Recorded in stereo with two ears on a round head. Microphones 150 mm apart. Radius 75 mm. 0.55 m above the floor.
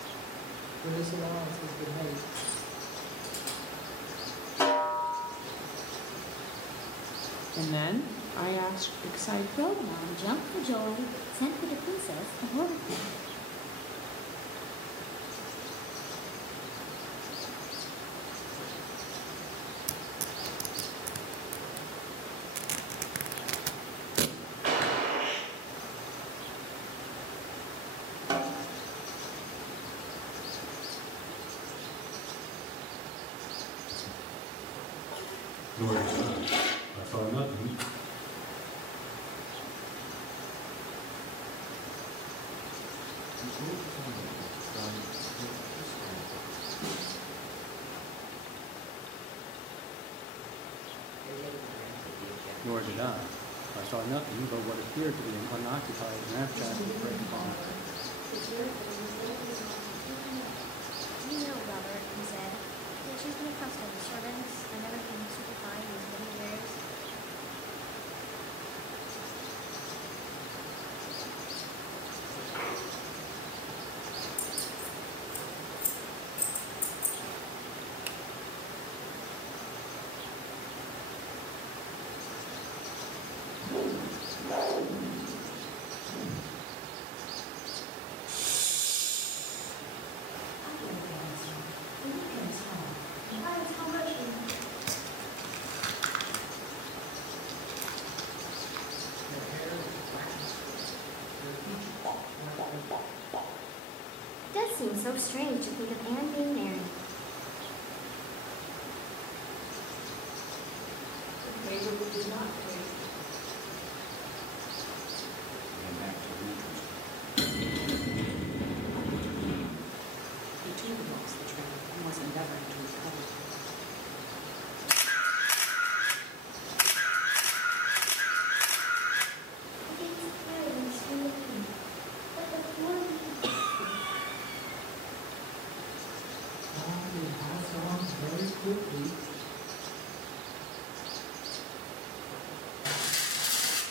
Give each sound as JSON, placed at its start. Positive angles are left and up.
{"t": 0.8, "sound": "a woman speaking", "side_deg": -30, "distance_m": 1.3}
{"t": 2.3, "sound": "crushing", "side_deg": 20, "distance_m": 4.5}
{"t": 4.6, "sound": "a snare drum", "side_deg": 15, "distance_m": 1.3}
{"t": 7.6, "sound": "a woman speaking", "side_deg": 25, "distance_m": 0.6}
{"t": 9.6, "sound": "a woman speaking", "side_deg": 30, "distance_m": 0.9}
{"t": 12.9, "sound": "a snare drum", "side_deg": 45, "distance_m": 4.5}
{"t": 19.9, "sound": "tearing paper", "side_deg": -65, "distance_m": 0.5}
{"t": 24.6, "sound": "a gunshot", "side_deg": -55, "distance_m": 2.5}
{"t": 28.3, "sound": "a snare drum", "side_deg": -25, "distance_m": 1.3}
{"t": 33.9, "sound": "a toilet flushing", "side_deg": 35, "distance_m": 0.9}
{"t": 35.8, "sound": "a man speaking", "side_deg": -5, "distance_m": 5.5}
{"t": 37.8, "sound": "a rattle", "side_deg": 0, "distance_m": 1.4}
{"t": 43.4, "sound": "a man speaking", "side_deg": 25, "distance_m": 2.5}
{"t": 46.8, "sound": "a snare drum", "side_deg": -25, "distance_m": 4.0}
{"t": 51.2, "sound": "a man speaking", "side_deg": 35, "distance_m": 5.0}
{"t": 52.6, "sound": "a man speaking", "side_deg": -25, "distance_m": 0.6}
{"t": 56.5, "sound": "a woman speaking", "side_deg": -70, "distance_m": 2.5}
{"t": 58.5, "sound": "a woman speaking", "side_deg": -50, "distance_m": 2.5}
{"t": 61.2, "sound": "a woman speaking", "side_deg": 5, "distance_m": 0.9}
{"t": 72.5, "sound": "a clunk", "side_deg": 15, "distance_m": 1.5}
{"t": 74.4, "sound": "keys jangling", "side_deg": 15, "distance_m": 3.0}
{"t": 78.1, "sound": "a finger snap", "side_deg": -10, "distance_m": 0.5}
{"t": 83.6, "sound": "a whoosh", "side_deg": 5, "distance_m": 2.0}
{"t": 88.3, "sound": "a hiss", "side_deg": -50, "distance_m": 0.8}
{"t": 90.6, "sound": "a woman speaking", "side_deg": 10, "distance_m": 5.0}
{"t": 94.5, "sound": "tearing paper", "side_deg": -75, "distance_m": 1.3}
{"t": 99.3, "sound": "a man speaking", "side_deg": -75, "distance_m": 3.0}
{"t": 102.0, "sound": "a pop", "side_deg": 5, "distance_m": 2.0}
{"t": 104.5, "sound": "a woman speaking", "side_deg": 10, "distance_m": 1.3}
{"t": 111.4, "sound": "a woman speaking", "side_deg": 15, "distance_m": 2.5}
{"t": 115.7, "sound": "a man speaking", "side_deg": -20, "distance_m": 1.3}
{"t": 117.4, "sound": "a bell", "side_deg": 40, "distance_m": 2.0}
{"t": 120.6, "sound": "a woman speaking", "side_deg": -45, "distance_m": 1.3}
{"t": 124.9, "sound": "a camera shutter", "side_deg": 15, "distance_m": 0.7}
{"t": 129.9, "sound": "a woman speaking", "side_deg": 0, "distance_m": 3.0}
{"t": 133.4, "sound": "a cough", "side_deg": -30, "distance_m": 1.6}
{"t": 136.7, "sound": "a man speaking", "side_deg": 30, "distance_m": 4.0}
{"t": 142.8, "sound": "dishes clattering", "side_deg": 25, "distance_m": 1.8}